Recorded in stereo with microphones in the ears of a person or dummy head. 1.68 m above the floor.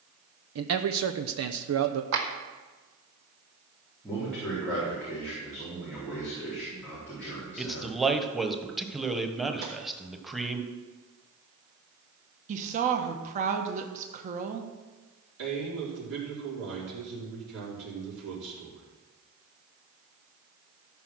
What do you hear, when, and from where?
0.6 s a man speaking: 70° right (ahead or behind), 0.8 m
2.1 s a clap: 65° right (ahead or behind), 1.8 m
4.0 s a man speaking: 10° left (ahead or behind), 4 m
7.6 s a man speaking: 5° right (ahead or behind), 1.3 m
9.6 s a gunshot: 85° right, 4.5 m
12.5 s a woman speaking: 40° right (ahead or behind), 1.3 m
15.4 s a man speaking: 80° right, 4.5 m